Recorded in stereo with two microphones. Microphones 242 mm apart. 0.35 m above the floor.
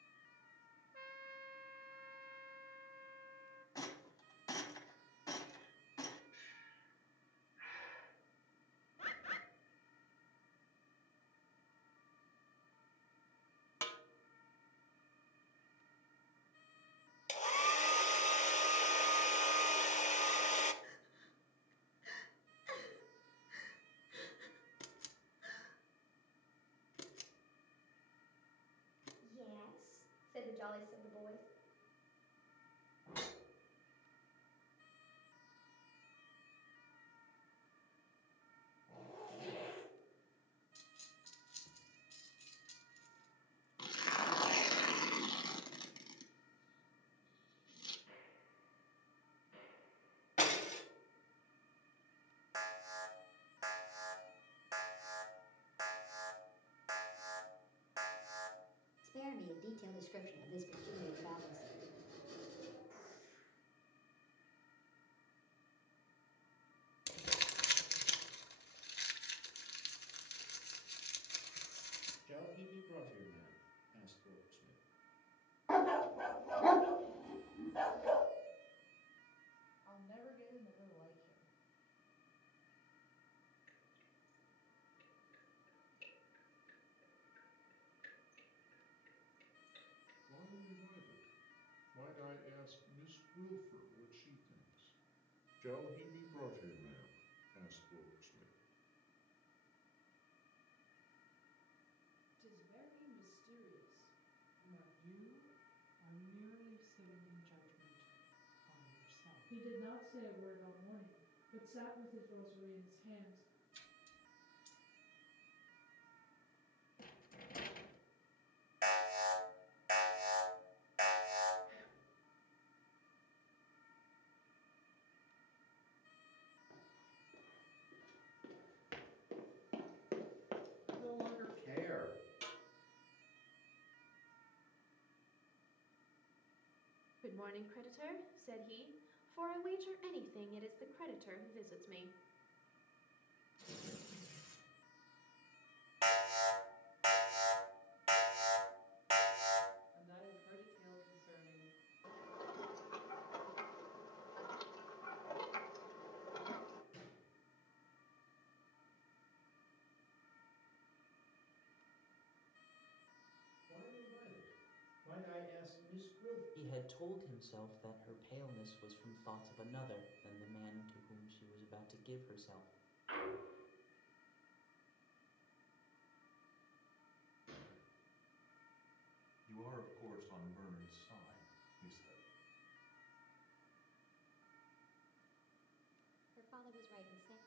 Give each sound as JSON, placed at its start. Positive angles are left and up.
{"t": 0.9, "sound": "a trumpet", "side_deg": -40, "distance_m": 0.7}
{"t": 3.8, "sound": "a rattle", "side_deg": 15, "distance_m": 0.6}
{"t": 6.3, "sound": "breathing", "side_deg": 10, "distance_m": 2.5}
{"t": 9.0, "sound": "a bird", "side_deg": 30, "distance_m": 0.6}
{"t": 13.8, "sound": "a snare drum", "side_deg": 10, "distance_m": 0.8}
{"t": 17.3, "sound": "a hair dryer", "side_deg": 35, "distance_m": 0.5}
{"t": 20.8, "sound": "crying", "side_deg": 55, "distance_m": 1.0}
{"t": 24.8, "sound": "a camera shutter", "side_deg": 70, "distance_m": 0.5}
{"t": 29.2, "sound": "a woman speaking", "side_deg": -5, "distance_m": 1.9}
{"t": 33.1, "sound": "a whoosh", "side_deg": 10, "distance_m": 2.5}
{"t": 38.9, "sound": "a zipper", "side_deg": 25, "distance_m": 2.5}
{"t": 40.8, "sound": "a dropped coin", "side_deg": 30, "distance_m": 1.2}
{"t": 43.8, "sound": "tearing paper", "side_deg": 20, "distance_m": 0.6}
{"t": 48.1, "sound": "a gunshot", "side_deg": -80, "distance_m": 3.0}
{"t": 50.4, "sound": "breaking glass", "side_deg": 35, "distance_m": 0.9}
{"t": 52.5, "sound": "an alarm", "side_deg": -15, "distance_m": 1.1}
{"t": 59.0, "sound": "a woman speaking", "side_deg": 15, "distance_m": 1.2}
{"t": 60.7, "sound": "writing", "side_deg": -60, "distance_m": 3.5}
{"t": 62.9, "sound": "a gunshot", "side_deg": -10, "distance_m": 3.5}
{"t": 67.1, "sound": "crumpling", "side_deg": 45, "distance_m": 0.7}
{"t": 72.3, "sound": "a man speaking", "side_deg": -40, "distance_m": 2.0}
{"t": 75.7, "sound": "a dog barking", "side_deg": 5, "distance_m": 0.9}
{"t": 79.8, "sound": "a woman speaking", "side_deg": 15, "distance_m": 1.9}
{"t": 83.7, "sound": "dripping", "side_deg": -40, "distance_m": 4.5}
{"t": 90.3, "sound": "a man speaking", "side_deg": -40, "distance_m": 3.0}
{"t": 95.6, "sound": "a man speaking", "side_deg": -10, "distance_m": 1.5}
{"t": 102.4, "sound": "a woman speaking", "side_deg": -50, "distance_m": 3.0}
{"t": 105.0, "sound": "a woman speaking", "side_deg": -25, "distance_m": 2.5}
{"t": 109.5, "sound": "a woman speaking", "side_deg": -45, "distance_m": 3.5}
{"t": 113.7, "sound": "a splash", "side_deg": -60, "distance_m": 1.0}
{"t": 117.0, "sound": "a rattle", "side_deg": 40, "distance_m": 0.6}
{"t": 118.8, "sound": "an alarm", "side_deg": -40, "distance_m": 3.0}
{"t": 121.7, "sound": "whispering", "side_deg": -70, "distance_m": 4.0}
{"t": 126.7, "sound": "running footsteps", "side_deg": -80, "distance_m": 3.0}
{"t": 130.9, "sound": "a man speaking", "side_deg": -50, "distance_m": 3.0}
{"t": 132.4, "sound": "a snare drum", "side_deg": -30, "distance_m": 3.5}
{"t": 137.2, "sound": "a woman speaking", "side_deg": -5, "distance_m": 1.1}
{"t": 143.6, "sound": "tearing paper", "side_deg": 20, "distance_m": 3.0}
{"t": 146.0, "sound": "an alarm", "side_deg": -25, "distance_m": 2.0}
{"t": 149.9, "sound": "a woman speaking", "side_deg": -55, "distance_m": 3.5}
{"t": 152.0, "sound": "dishes clattering", "side_deg": 15, "distance_m": 0.6}
{"t": 156.9, "sound": "a gunshot", "side_deg": 25, "distance_m": 2.5}
{"t": 163.7, "sound": "a man speaking", "side_deg": -55, "distance_m": 2.5}
{"t": 166.6, "sound": "a man speaking", "side_deg": 20, "distance_m": 1.1}
{"t": 173.1, "sound": "a clunk", "side_deg": -65, "distance_m": 0.8}
{"t": 177.5, "sound": "a gunshot", "side_deg": -65, "distance_m": 1.9}
{"t": 179.5, "sound": "a man speaking", "side_deg": 20, "distance_m": 1.9}
{"t": 186.4, "sound": "a woman speaking", "side_deg": -20, "distance_m": 0.9}